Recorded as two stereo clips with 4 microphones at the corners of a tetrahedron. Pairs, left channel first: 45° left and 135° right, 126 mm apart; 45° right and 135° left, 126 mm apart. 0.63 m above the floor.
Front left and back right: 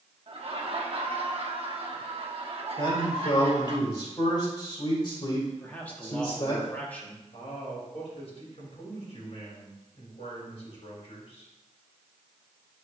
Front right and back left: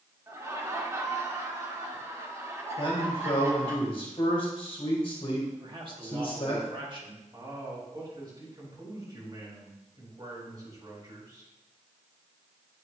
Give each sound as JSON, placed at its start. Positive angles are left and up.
{"t": 0.3, "sound": "laughter", "azimuth_deg": -165, "distance_m": 1.2}
{"t": 2.8, "sound": "a man speaking", "azimuth_deg": -5, "distance_m": 2.5}
{"t": 5.6, "sound": "a man speaking", "azimuth_deg": 115, "distance_m": 1.4}
{"t": 7.3, "sound": "a man speaking", "azimuth_deg": 80, "distance_m": 3.0}